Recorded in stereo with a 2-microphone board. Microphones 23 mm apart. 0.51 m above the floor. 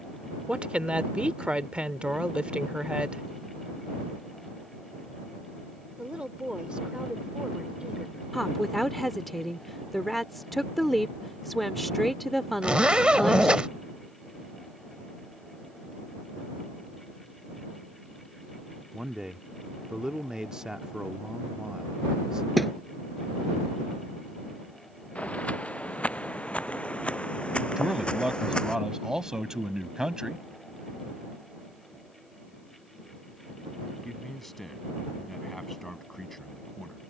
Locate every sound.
0.5 s a woman speaking: 55° right (ahead or behind)
6.0 s a woman speaking: 55° right (ahead or behind)
8.3 s a woman speaking: 5° left (ahead or behind)
12.6 s a zipper: 50° right (ahead or behind)
18.9 s a man speaking: 30° right (ahead or behind)
22.6 s a thud: centre (ahead or behind)
25.1 s footsteps: 80° left; by 28.8 s 40° left (ahead or behind)
27.8 s a man speaking: 30° right (ahead or behind)
34.0 s a man speaking: 10° left (ahead or behind)